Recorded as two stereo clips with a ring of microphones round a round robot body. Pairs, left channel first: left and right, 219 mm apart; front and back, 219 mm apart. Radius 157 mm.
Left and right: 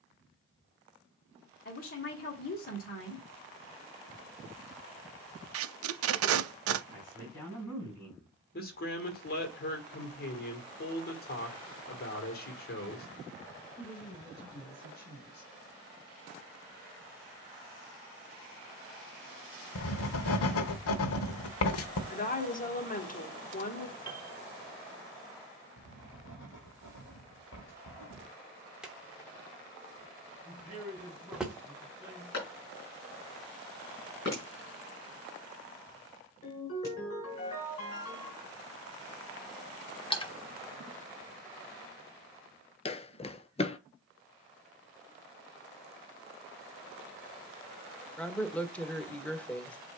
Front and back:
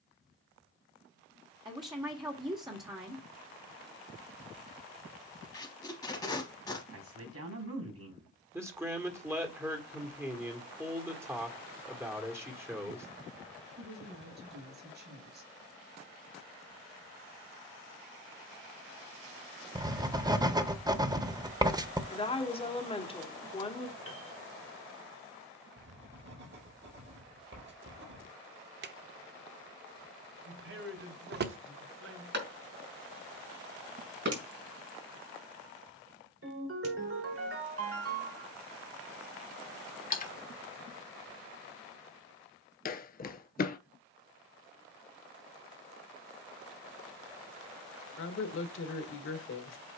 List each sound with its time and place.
1.6 s a woman speaking: 115° left, 1.5 m
5.5 s tape being pulled: 80° right, 0.6 m
6.9 s a man speaking: 175° left, 3.5 m
8.5 s a man speaking: 105° left, 1.7 m
13.8 s a woman speaking: 145° left, 4 m
19.8 s writing: 105° left, 0.8 m
22.1 s a woman speaking: 55° left, 1.4 m
24.1 s a piano: 20° left, 1.9 m
25.8 s writing: 145° left, 2.5 m
28.8 s a drawer: 175° right, 0.7 m
30.4 s a man speaking: 170° right, 2.0 m
32.3 s a clap: 150° left, 4.5 m
34.3 s a finger snap: 170° left, 4 m
36.4 s a ringtone: 160° left, 4.5 m
40.1 s a splash: 30° left, 1.5 m
42.9 s footsteps: 35° left, 0.6 m
48.2 s a woman speaking: 5° left, 1.4 m